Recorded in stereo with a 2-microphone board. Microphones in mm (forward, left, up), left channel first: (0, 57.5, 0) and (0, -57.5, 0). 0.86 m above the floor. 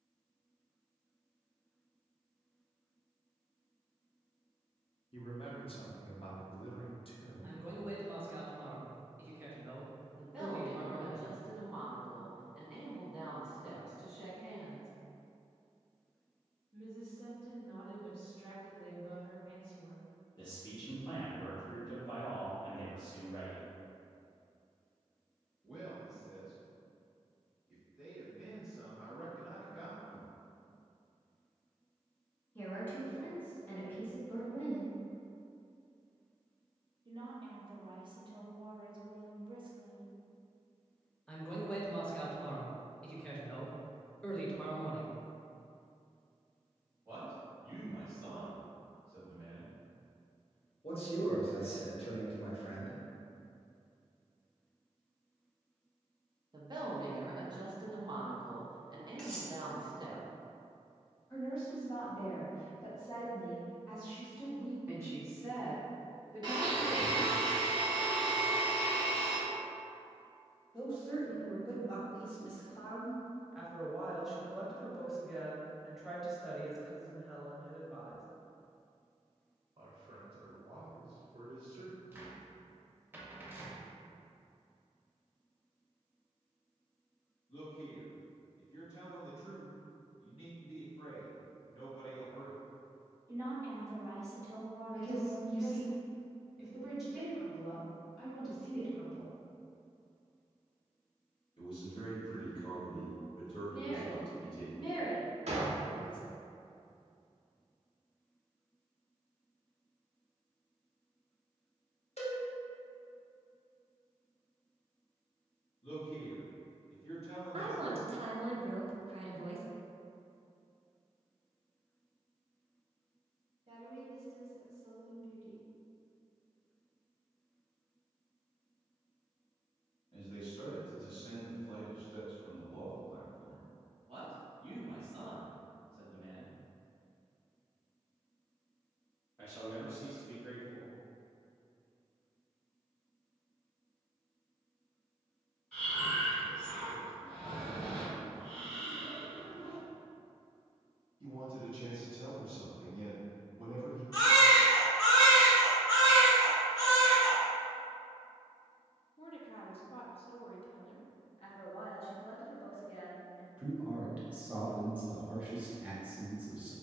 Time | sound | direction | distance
5.1 | a man speaking | 50° left (ahead or behind) | 0.6 m
7.4 | a man speaking | 15° right (ahead or behind) | 0.6 m
10.2 | a woman speaking | 5° right (ahead or behind) | 0.9 m
16.7 | a woman speaking | 15° right (ahead or behind) | 1.0 m
20.4 | a man speaking | 40° left (ahead or behind) | 1.4 m
25.6 | a man speaking | 5° right (ahead or behind) | 0.9 m
32.5 | a woman speaking | 15° left (ahead or behind) | 0.8 m
37.0 | a woman speaking | 45° right (ahead or behind) | 0.6 m
41.3 | a man speaking | 10° left (ahead or behind) | 0.6 m
47.0 | a man speaking | 25° right (ahead or behind) | 1.4 m
50.8 | a man speaking | 55° left (ahead or behind) | 0.9 m
56.5 | a woman speaking | 40° right (ahead or behind) | 0.6 m
59.2 | cutlery clinking | 5° left (ahead or behind) | 0.7 m
61.3 | a woman speaking | 35° left (ahead or behind) | 1.4 m
64.9 | a woman speaking | 25° right (ahead or behind) | 0.7 m
66.4 | a blender | 40° right (ahead or behind) | 0.8 m
70.7 | a woman speaking | 35° left (ahead or behind) | 1.2 m
73.5 | a woman speaking | 5° right (ahead or behind) | 0.7 m
79.8 | a man speaking | 55° right (ahead or behind) | 0.6 m
82.1 | a cupboard door | 20° right (ahead or behind) | 0.5 m
87.5 | a man speaking | 50° left (ahead or behind) | 1.5 m
93.3 | a woman speaking | 25° right (ahead or behind) | 0.7 m
94.9 | a woman speaking | 5° right (ahead or behind) | 2.0 m
101.6 | a man speaking | 50° left (ahead or behind) | 1.9 m
103.7 | a woman speaking | 40° left (ahead or behind) | 0.7 m
105.5 | a gunshot | 70° right (ahead or behind) | 0.6 m
112.2 | a cowbell | 65° left (ahead or behind) | 0.6 m
115.8 | a man speaking | 55° left (ahead or behind) | 1.2 m
117.5 | a woman speaking | 60° right (ahead or behind) | 0.5 m
123.7 | a woman speaking | 70° right (ahead or behind) | 1.2 m
130.1 | a man speaking | 45° left (ahead or behind) | 1.7 m
134.1 | a man speaking | 45° right (ahead or behind) | 1.3 m
139.4 | a man speaking | 20° left (ahead or behind) | 1.3 m
145.7 | breathing | 10° left (ahead or behind) | 1.7 m
151.2 | a man speaking | 45° right (ahead or behind) | 1.3 m
154.1 | a baby crying | 35° left (ahead or behind) | 1.4 m
159.2 | a woman speaking | 55° left (ahead or behind) | 0.5 m
161.4 | a woman speaking | 55° left (ahead or behind) | 0.5 m
163.6 | a man speaking | 10° right (ahead or behind) | 0.7 m